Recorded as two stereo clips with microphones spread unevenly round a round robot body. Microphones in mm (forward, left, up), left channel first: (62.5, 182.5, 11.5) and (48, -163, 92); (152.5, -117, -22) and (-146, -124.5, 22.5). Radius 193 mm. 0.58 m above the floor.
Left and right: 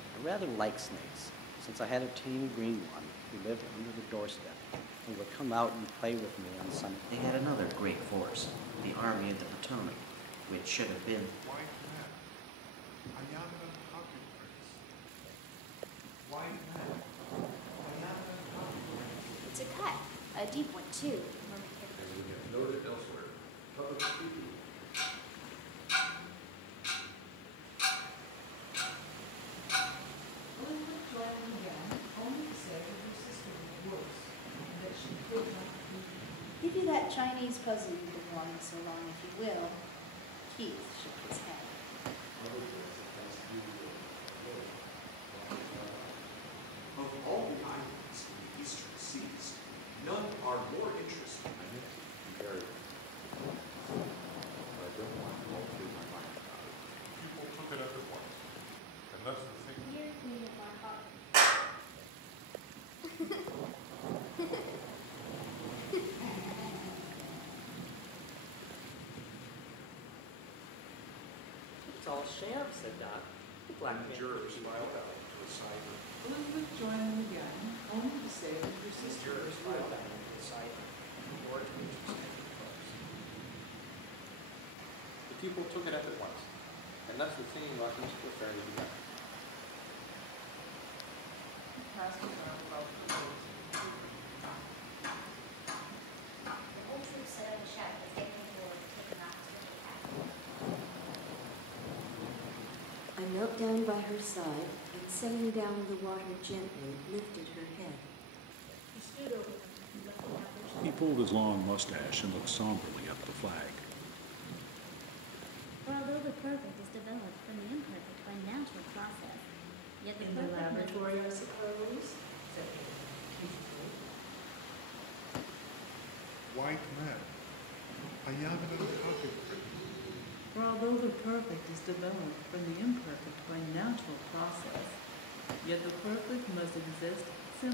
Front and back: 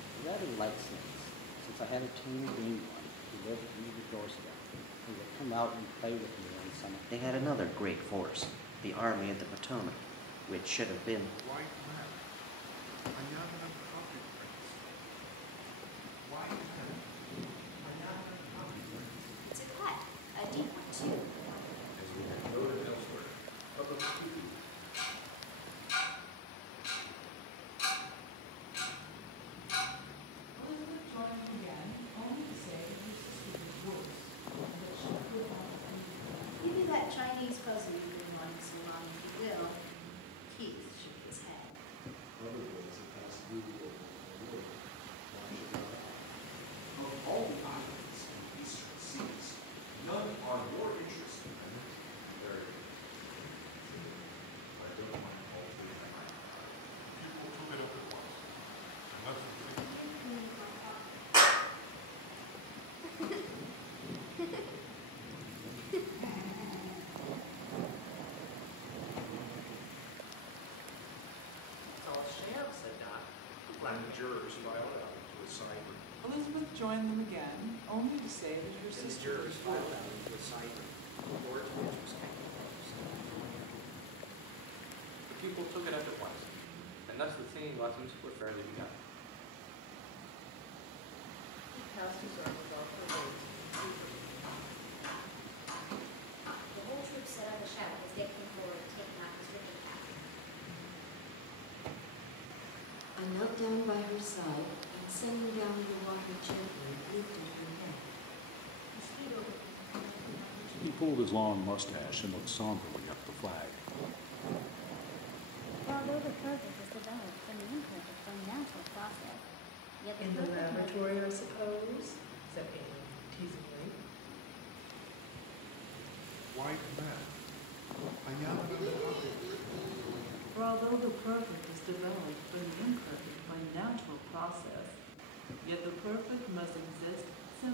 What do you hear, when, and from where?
0.1 s a man speaking: 25° left, 0.6 m
7.1 s a man speaking: 80° right, 1.1 m
11.4 s a man speaking: 125° right, 1.3 m
16.2 s a man speaking: 15° left, 3 m
19.4 s a woman speaking: 10° left, 1.6 m
22.0 s a man speaking: 45° right, 2 m
24.0 s ticking: 45° left, 5 m
30.6 s a woman speaking: 35° left, 4.5 m
36.6 s a woman speaking: 25° left, 1.9 m
42.4 s a man speaking: 95° right, 5.5 m
47.0 s a man speaking: 50° left, 6 m
51.6 s a man speaking: 5° left, 1.5 m
57.0 s a man speaking: 10° left, 3 m
59.8 s a woman speaking: 5° left, 4.5 m
61.3 s a clap: 100° right, 4.5 m
63.0 s a giggle: 75° left, 1.0 m
66.1 s laughter: 50° left, 2.5 m
71.9 s a man speaking: 20° left, 1.6 m
73.9 s a man speaking: 40° right, 2.0 m
76.2 s a woman speaking: 160° right, 1.6 m
79.0 s a man speaking: 120° right, 2.0 m
85.3 s a man speaking: 145° left, 1.2 m
91.7 s a woman speaking: 55° right, 2.0 m
93.1 s tapping: 20° left, 5 m
96.7 s a woman speaking: 125° right, 5.5 m
103.2 s a woman speaking: straight ahead, 1.8 m
108.9 s a woman speaking: 15° right, 2.5 m
110.8 s a man speaking: 35° right, 0.6 m
115.9 s a woman speaking: 35° right, 1.0 m
120.2 s a woman speaking: 55° right, 2.5 m
126.5 s a man speaking: 115° left, 0.8 m
128.7 s laughter: 90° right, 5.5 m
130.6 s a woman speaking: 135° left, 1.0 m